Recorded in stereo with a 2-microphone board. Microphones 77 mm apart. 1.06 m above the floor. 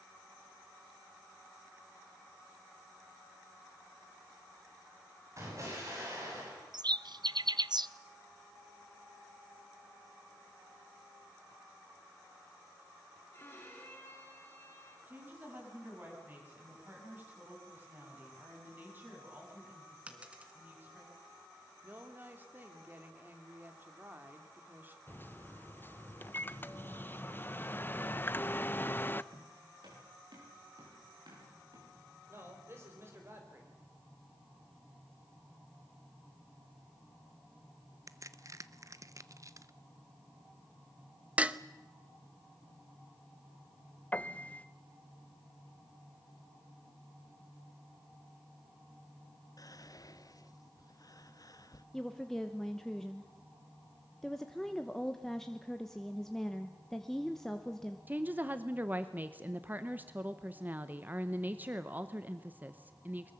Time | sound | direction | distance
5.4 | an explosion | 40° right (ahead or behind) | 7.5 m
6.7 | a bird | 65° right (ahead or behind) | 0.5 m
13.3 | a violin | 30° left (ahead or behind) | 5.5 m
15.1 | a woman speaking | 25° right (ahead or behind) | 7 m
20.1 | a dropped coin | 15° right (ahead or behind) | 2 m
21.8 | a woman speaking | 25° right (ahead or behind) | 2.5 m
25.1 | a microwave | 25° left (ahead or behind) | 0.6 m
29.3 | footsteps | 70° right (ahead or behind) | 8 m
32.3 | a man speaking | 35° right (ahead or behind) | 4.5 m
38.1 | a crack | 45° right (ahead or behind) | 0.7 m
41.4 | dishes clattering | 20° right (ahead or behind) | 0.6 m
44.1 | a piano | 20° left (ahead or behind) | 0.8 m
49.6 | whispering | 50° left (ahead or behind) | 0.8 m
51.9 | a woman speaking | 5° left (ahead or behind) | 0.9 m
58.1 | a woman speaking | 25° right (ahead or behind) | 0.9 m